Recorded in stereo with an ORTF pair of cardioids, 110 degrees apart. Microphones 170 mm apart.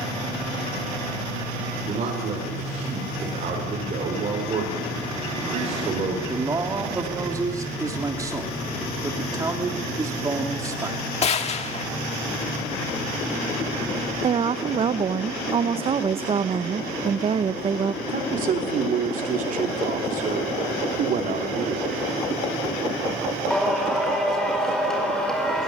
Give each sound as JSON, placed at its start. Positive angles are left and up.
{"t": 1.9, "sound": "a man speaking", "azimuth_deg": -40, "distance_m": 5.0}
{"t": 6.3, "sound": "a man speaking", "azimuth_deg": -20, "distance_m": 3.0}
{"t": 11.2, "sound": "a gunshot", "azimuth_deg": 40, "distance_m": 1.5}
{"t": 14.2, "sound": "a woman speaking", "azimuth_deg": -35, "distance_m": 0.7}
{"t": 18.0, "sound": "a man speaking", "azimuth_deg": -55, "distance_m": 3.5}
{"t": 23.5, "sound": "singing", "azimuth_deg": 5, "distance_m": 5.0}